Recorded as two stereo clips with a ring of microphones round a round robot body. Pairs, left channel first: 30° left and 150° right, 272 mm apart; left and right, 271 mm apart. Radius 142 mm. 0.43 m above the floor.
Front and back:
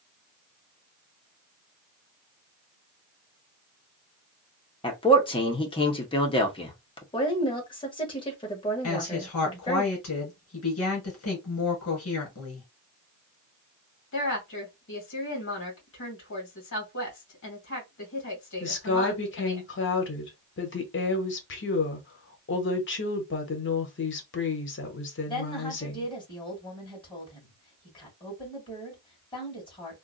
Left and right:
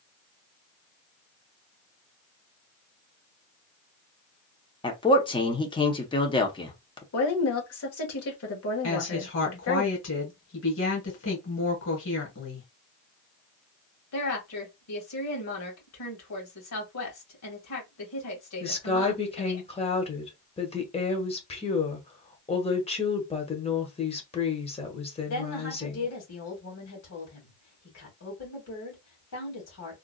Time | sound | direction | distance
4.8 | a man speaking | 60° left | 0.8 m
7.1 | a woman speaking | 100° left | 1.3 m
8.8 | a woman speaking | 55° left | 2 m
14.1 | a woman speaking | 70° left | 2.5 m
18.6 | a woman speaking | 30° left | 1.1 m
25.3 | a woman speaking | 100° left | 2.5 m